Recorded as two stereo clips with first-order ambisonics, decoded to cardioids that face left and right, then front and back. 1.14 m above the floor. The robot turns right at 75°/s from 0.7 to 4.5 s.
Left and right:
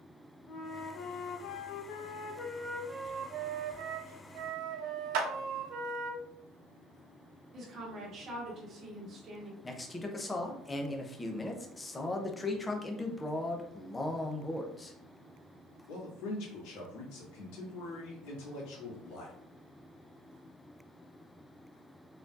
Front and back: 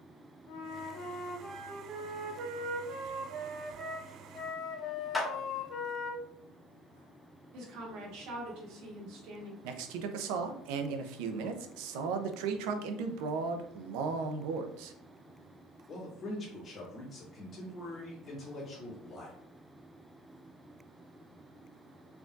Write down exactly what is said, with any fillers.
His comrade shouted to see him standing. Next he took a saw, and in a few minutes sawed the tree trunk into broad, long boards. While the fringe bookshop reeks of contemporary intellectual life.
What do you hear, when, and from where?
0.5 s a flute: 30° left, 0.7 m; by 6.1 s 45° right, 0.7 m
5.1 s a clap: 85° right, 0.9 m
7.5 s a woman speaking: 155° right, 1.3 m
9.6 s a man speaking: 170° left, 0.6 m
15.9 s a man speaking: 70° left, 2.0 m